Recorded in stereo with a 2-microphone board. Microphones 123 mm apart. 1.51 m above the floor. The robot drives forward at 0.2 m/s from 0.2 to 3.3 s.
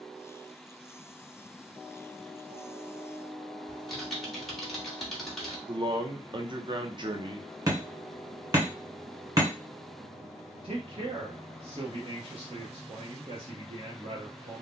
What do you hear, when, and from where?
3.7 s typing on a keyboard: centre (ahead or behind), 1.1 m
5.7 s a man speaking: 40° right (ahead or behind), 0.6 m
7.7 s hammering: 30° right (ahead or behind), 1.1 m
10.6 s a man speaking: 50° right (ahead or behind), 0.7 m